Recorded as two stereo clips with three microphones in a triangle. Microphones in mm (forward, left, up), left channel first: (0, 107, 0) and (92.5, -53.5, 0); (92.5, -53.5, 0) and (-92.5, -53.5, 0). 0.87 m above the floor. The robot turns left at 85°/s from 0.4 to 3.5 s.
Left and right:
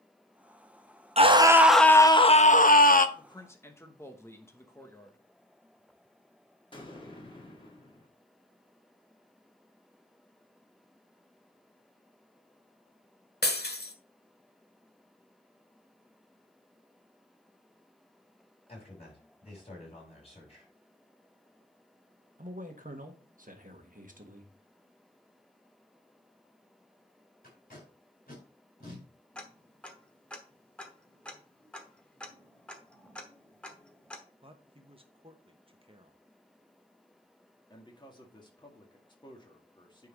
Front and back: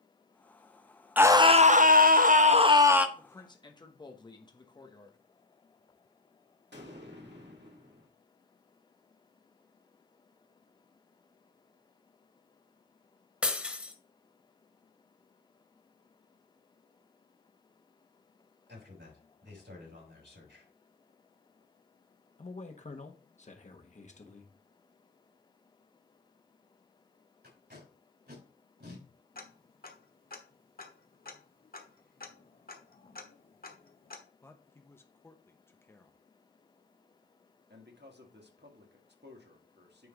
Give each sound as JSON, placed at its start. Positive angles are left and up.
{"t": 1.2, "sound": "a scream", "azimuth_deg": -100, "distance_m": 0.8}
{"t": 3.2, "sound": "a man speaking", "azimuth_deg": 80, "distance_m": 1.0}
{"t": 6.7, "sound": "an explosion", "azimuth_deg": 180, "distance_m": 2.0}
{"t": 13.4, "sound": "breaking glass", "azimuth_deg": 95, "distance_m": 1.2}
{"t": 18.7, "sound": "a man speaking", "azimuth_deg": 175, "distance_m": 5.5}
{"t": 22.4, "sound": "a man speaking", "azimuth_deg": -35, "distance_m": 1.3}
{"t": 27.4, "sound": "tape being pulled", "azimuth_deg": 155, "distance_m": 4.5}
{"t": 29.4, "sound": "ticking", "azimuth_deg": 35, "distance_m": 1.3}
{"t": 34.4, "sound": "a man speaking", "azimuth_deg": -65, "distance_m": 1.0}
{"t": 37.7, "sound": "a man speaking", "azimuth_deg": -175, "distance_m": 1.6}